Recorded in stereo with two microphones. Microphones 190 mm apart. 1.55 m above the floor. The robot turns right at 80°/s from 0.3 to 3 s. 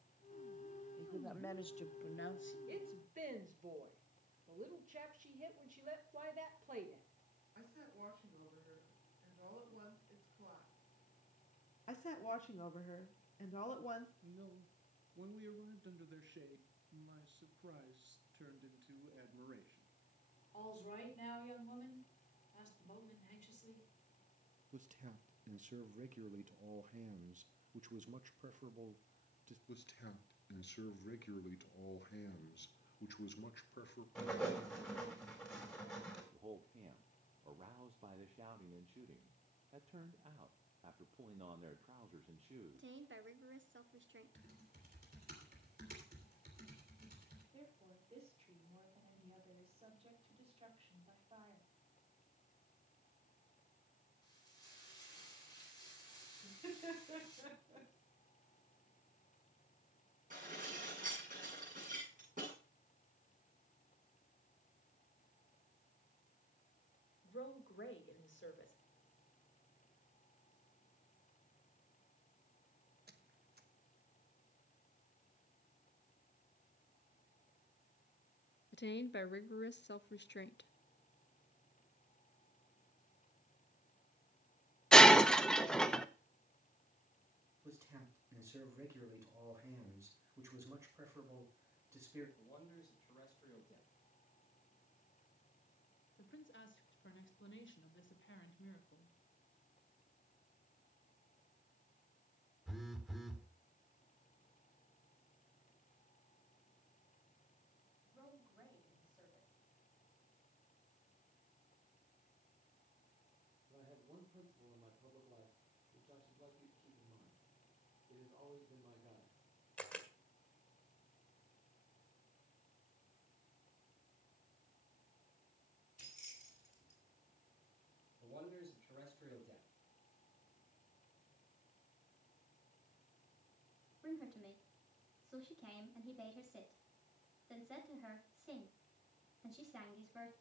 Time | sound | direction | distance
1.0 | a man speaking | 25° right | 0.9 m
2.7 | a woman speaking | 70° right (ahead or behind) | 2.0 m
7.5 | a woman speaking | 60° right (ahead or behind) | 4.5 m
11.9 | a woman speaking | 40° left (ahead or behind) | 1.1 m
14.2 | a man speaking | 75° right (ahead or behind) | 1.1 m
20.5 | a woman speaking | 40° left (ahead or behind) | 4.5 m
24.7 | a man speaking | 40° right (ahead or behind) | 0.6 m
29.7 | a man speaking | 65° left (ahead or behind) | 1.2 m
34.1 | writing | centre (ahead or behind) | 4 m
36.3 | a man speaking | 35° right (ahead or behind) | 0.8 m
42.7 | a woman speaking | 85° right | 1.0 m
44.4 | typing on a keyboard | 55° right (ahead or behind) | 3 m
47.5 | a woman speaking | 35° right (ahead or behind) | 4 m
54.2 | frying | 20° left (ahead or behind) | 5.5 m
56.4 | laughter | 35° right (ahead or behind) | 7.5 m
60.3 | dishes clattering | 45° right (ahead or behind) | 8.5 m
67.2 | a woman speaking | 90° left | 2 m
73.1 | a squeak | 60° right (ahead or behind) | 1.1 m
78.7 | a woman speaking | 70° left (ahead or behind) | 0.5 m
84.9 | breaking glass | 5° left (ahead or behind) | 0.6 m
87.6 | a man speaking | 15° right (ahead or behind) | 5.5 m
92.4 | a man speaking | 20° left (ahead or behind) | 7 m
96.2 | a woman speaking | 85° left | 1.4 m
102.7 | a phone buzzing | centre (ahead or behind) | 1.3 m
108.0 | a woman speaking | 10° left (ahead or behind) | 8 m
113.7 | a man speaking | 35° right (ahead or behind) | 5 m
119.8 | a camera shutter | 5° left (ahead or behind) | 1.6 m
126.0 | keys jangling | 45° left (ahead or behind) | 4.5 m
128.2 | a man speaking | 60° right (ahead or behind) | 9 m
134.0 | a woman speaking | 5° right (ahead or behind) | 8 m